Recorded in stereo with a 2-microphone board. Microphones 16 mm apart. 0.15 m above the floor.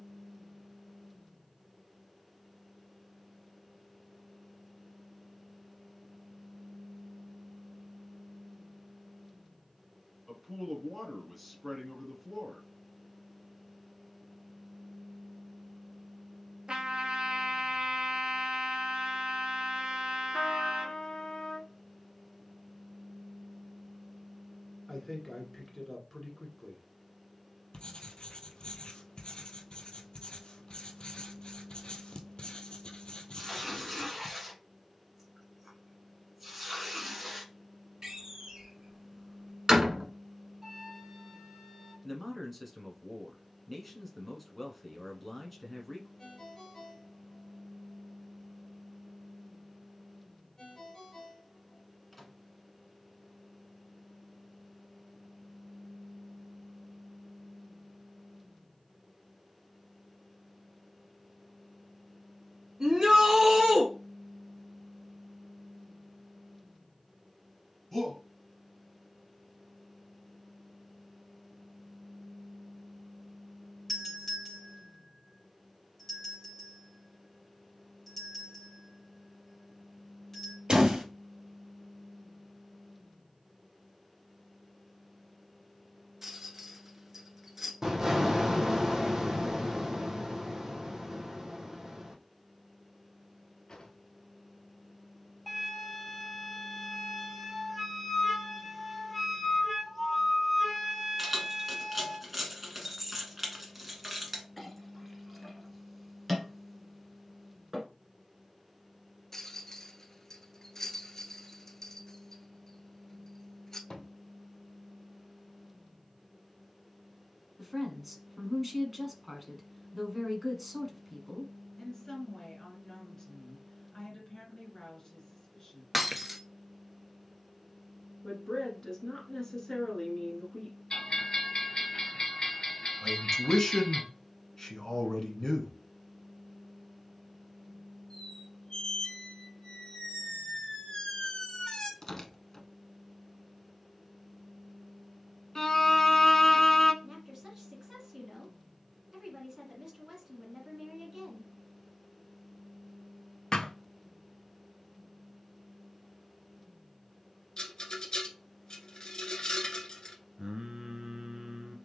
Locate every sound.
10.3 s a man speaking: 5° left (ahead or behind), 1.4 m
16.7 s a trumpet: 65° right (ahead or behind), 1.0 m
20.3 s a trumpet: 50° left (ahead or behind), 0.6 m
24.9 s a man speaking: 5° left (ahead or behind), 1.5 m
27.7 s writing: 75° left (ahead or behind), 0.7 m
33.3 s tearing paper: 10° right (ahead or behind), 1.7 m
38.0 s a door slam: 35° right (ahead or behind), 1.1 m
40.6 s a flute: 20° right (ahead or behind), 1.8 m
42.0 s a man speaking: 5° left (ahead or behind), 1.2 m
46.2 s a ringtone: 35° left (ahead or behind), 2.0 m
52.1 s a microwave: centre (ahead or behind), 1.3 m
62.8 s a shout: 30° right (ahead or behind), 1.3 m
67.9 s a shout: 15° left (ahead or behind), 3 m
73.9 s a doorbell: 15° left (ahead or behind), 1.9 m
80.7 s a door slam: 60° right (ahead or behind), 1.9 m
86.2 s a rattle: 20° right (ahead or behind), 1.1 m
87.8 s an explosion: 35° right (ahead or behind), 1.1 m
93.7 s a drawer: 60° left (ahead or behind), 1.4 m
95.5 s a flute: centre (ahead or behind), 0.7 m
101.2 s keys jangling: 10° right (ahead or behind), 1.1 m
104.6 s a clink: centre (ahead or behind), 1.3 m
109.3 s a rattle: 30° left (ahead or behind), 0.6 m
113.9 s a thud: 55° left (ahead or behind), 1.6 m
117.6 s a woman speaking: 5° right (ahead or behind), 1.2 m
121.8 s a woman speaking: 40° left (ahead or behind), 2 m
125.9 s breaking glass: 5° right (ahead or behind), 0.6 m
128.2 s a woman speaking: 25° left (ahead or behind), 1.5 m
130.9 s a bell: 55° left (ahead or behind), 2.5 m
133.0 s a man speaking: 30° left (ahead or behind), 1.3 m
138.1 s a squeak: 60° left (ahead or behind), 2 m
142.0 s tearing paper: 25° left (ahead or behind), 1.0 m
145.6 s a violin: 35° left (ahead or behind), 0.7 m
147.0 s a woman speaking: 30° right (ahead or behind), 1.9 m
153.5 s a thud: 65° left (ahead or behind), 0.6 m
157.6 s a rattle: 55° left (ahead or behind), 1.0 m
160.4 s singing: 50° right (ahead or behind), 0.7 m